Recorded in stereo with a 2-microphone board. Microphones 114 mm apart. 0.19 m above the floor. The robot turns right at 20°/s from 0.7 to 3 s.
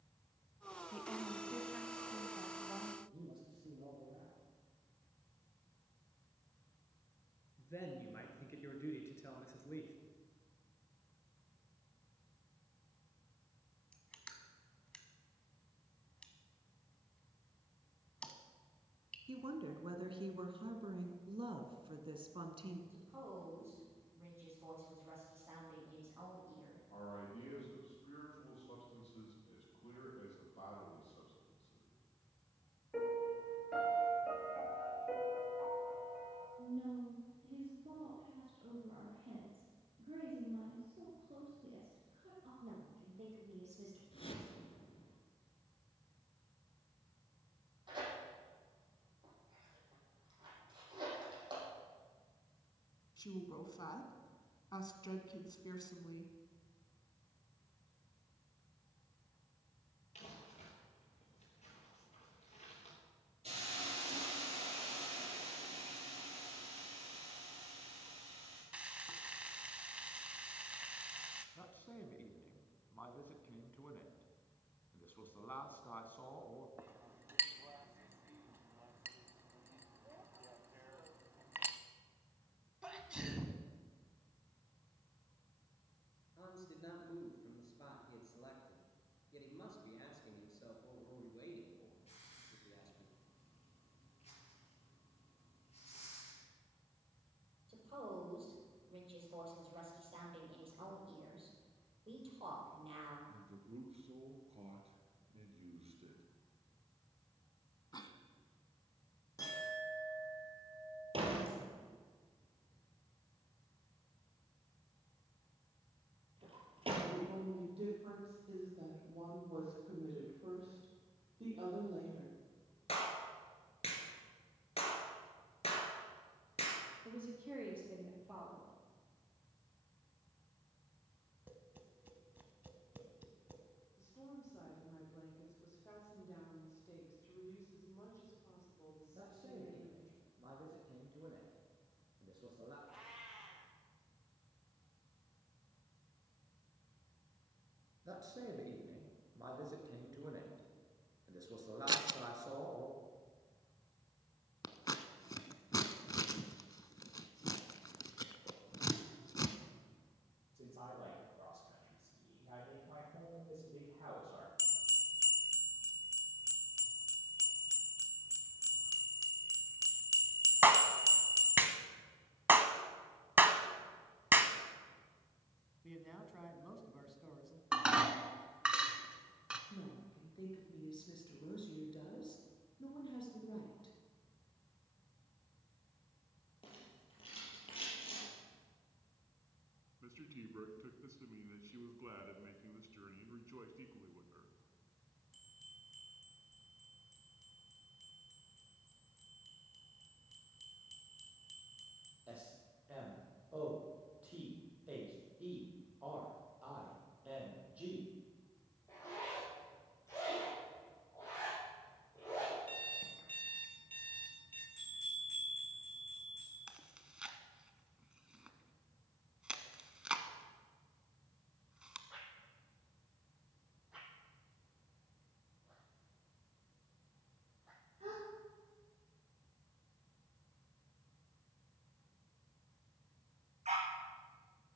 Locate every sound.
0.9 s a woman speaking: 10° left (ahead or behind), 1.1 m; by 2.9 s 5° right (ahead or behind), 1.1 m
3.0 s a man speaking: 45° right (ahead or behind), 7.5 m
7.6 s a man speaking: 25° left (ahead or behind), 3 m
13.9 s crushing: 10° left (ahead or behind), 1.5 m
19.3 s a woman speaking: 50° right (ahead or behind), 1.8 m
22.9 s a woman speaking: 20° right (ahead or behind), 7.5 m
26.9 s a man speaking: 70° left (ahead or behind), 8 m
32.9 s a piano: 5° left (ahead or behind), 4.5 m
36.6 s a woman speaking: 60° right (ahead or behind), 3 m
42.6 s a woman speaking: 80° right, 6.5 m
44.1 s a whoosh: 55° left (ahead or behind), 2 m
47.9 s tearing paper: 45° right (ahead or behind), 8 m
53.2 s a woman speaking: 40° left (ahead or behind), 1.6 m
60.1 s crumpling: 90° left, 6 m
63.4 s a hiss: 65° right (ahead or behind), 8 m
68.7 s frying: 10° right (ahead or behind), 1.0 m
71.5 s a man speaking: 15° left (ahead or behind), 1.6 m
76.8 s a clink: 20° right (ahead or behind), 0.6 m
82.8 s a sneeze: 10° right (ahead or behind), 1.3 m
86.4 s a man speaking: 35° left (ahead or behind), 3.5 m
92.1 s a hiss: 70° left (ahead or behind), 4.5 m
97.7 s a woman speaking: 55° right (ahead or behind), 5.5 m
103.3 s a man speaking: 65° right (ahead or behind), 2.5 m
107.9 s a cough: 35° left (ahead or behind), 1.3 m
109.4 s a clink: 30° left (ahead or behind), 6 m
111.1 s a door slam: 55° right (ahead or behind), 3.5 m
117.1 s a woman speaking: 60° right (ahead or behind), 7.5 m
122.9 s a clap: 65° left (ahead or behind), 3 m
127.0 s a woman speaking: 20° right (ahead or behind), 6 m
131.5 s tapping: 20° right (ahead or behind), 1.0 m
134.0 s a woman speaking: 25° left (ahead or behind), 7 m
139.1 s a man speaking: 40° right (ahead or behind), 2 m
142.9 s a cat meowing: 5° right (ahead or behind), 3 m
148.1 s a man speaking: 30° right (ahead or behind), 3 m
151.9 s scissors: 40° right (ahead or behind), 0.6 m
154.6 s scissors: 35° left (ahead or behind), 0.7 m
160.5 s a man speaking: 70° right (ahead or behind), 7.5 m
164.6 s a bell: 30° right (ahead or behind), 0.6 m
170.6 s a clap: 20° right (ahead or behind), 1.0 m
175.8 s a man speaking: centre (ahead or behind), 1.8 m
177.7 s dishes clattering: 10° right (ahead or behind), 1.3 m
179.7 s a woman speaking: 45° left (ahead or behind), 3 m
186.6 s a rattle: 50° left (ahead or behind), 5 m
190.0 s a man speaking: 25° right (ahead or behind), 1.4 m
195.3 s a bell: centre (ahead or behind), 1.8 m
202.3 s a man speaking: 10° right (ahead or behind), 6 m
208.9 s a zipper: 25° left (ahead or behind), 6.5 m
212.7 s an alarm clock: 15° left (ahead or behind), 3 m
214.8 s a bell: 5° left (ahead or behind), 8.5 m
216.7 s chewing: 10° right (ahead or behind), 1.1 m
222.1 s a whoosh: 10° right (ahead or behind), 2.5 m
228.0 s a gasp: 75° right (ahead or behind), 6.5 m
233.7 s a dog barking: 80° right, 3.5 m